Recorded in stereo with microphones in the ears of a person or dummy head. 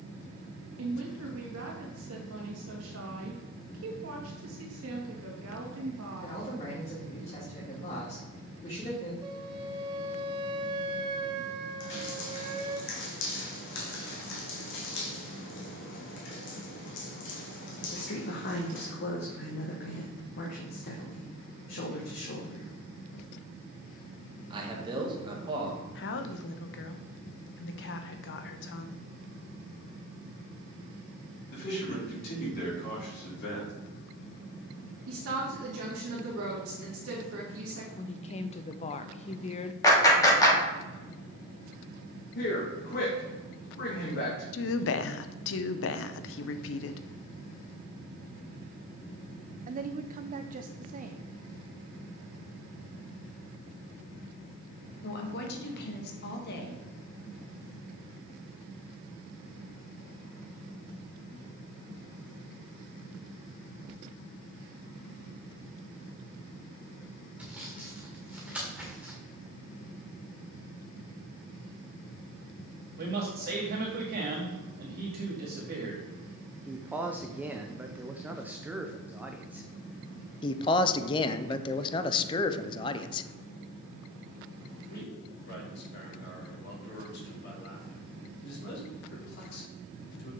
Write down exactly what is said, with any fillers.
In winter we rabbits, said Bunny so shy, keep watch to see Santa go galloping by. And all the writings of the New Testament had been lost. We should have been... The street behind was closed by another man, marching steadily, shoulder to shoulder. I have bills, I'm Paul. Howdy, little girl. And the cat had got her tongue. The fishermen continued their cautious advance. He stopped at the junction of the roads and stood for a few seconds. When he came to the bar, he veered. Here, quick, bring him back. Too bad, too bad, he repeated. And then he would come back just the same. No, I'm going to do penance all day. We must save him if we can, and he too disappeared. He paused again, but there was not a stir from his audience. He paused again, but there was not a stir from his audience. We, cried Miss Berengar, while Dora stood by laughing. It is most perplexing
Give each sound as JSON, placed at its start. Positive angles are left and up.
{"t": 0.8, "sound": "a woman speaking", "side_deg": -70, "distance_m": 2.5}
{"t": 6.2, "sound": "a man speaking", "side_deg": 50, "distance_m": 2.5}
{"t": 9.2, "sound": "a flute", "side_deg": -35, "distance_m": 0.9}
{"t": 11.8, "sound": "dripping", "side_deg": 70, "distance_m": 1.6}
{"t": 17.9, "sound": "a woman speaking", "side_deg": 65, "distance_m": 1.2}
{"t": 24.5, "sound": "a man speaking", "side_deg": -35, "distance_m": 2.0}
{"t": 25.9, "sound": "a woman speaking", "side_deg": 65, "distance_m": 0.8}
{"t": 31.5, "sound": "a man speaking", "side_deg": 55, "distance_m": 4.0}
{"t": 35.1, "sound": "a woman speaking", "side_deg": -75, "distance_m": 2.5}
{"t": 38.0, "sound": "a woman speaking", "side_deg": 40, "distance_m": 0.6}
{"t": 39.8, "sound": "a clap", "side_deg": 10, "distance_m": 3.0}
{"t": 42.4, "sound": "a man speaking", "side_deg": 60, "distance_m": 2.0}
{"t": 44.5, "sound": "a woman speaking", "side_deg": 70, "distance_m": 0.6}
{"t": 49.7, "sound": "a woman speaking", "side_deg": -35, "distance_m": 0.6}
{"t": 55.0, "sound": "a woman speaking", "side_deg": 55, "distance_m": 1.5}
{"t": 67.4, "sound": "sawing", "side_deg": 5, "distance_m": 1.9}
{"t": 73.0, "sound": "a man speaking", "side_deg": -45, "distance_m": 2.5}
{"t": 76.7, "sound": "a man speaking", "side_deg": 0, "distance_m": 0.6}
{"t": 80.4, "sound": "a man speaking", "side_deg": 20, "distance_m": 0.6}
{"t": 84.8, "sound": "a man speaking", "side_deg": 55, "distance_m": 3.5}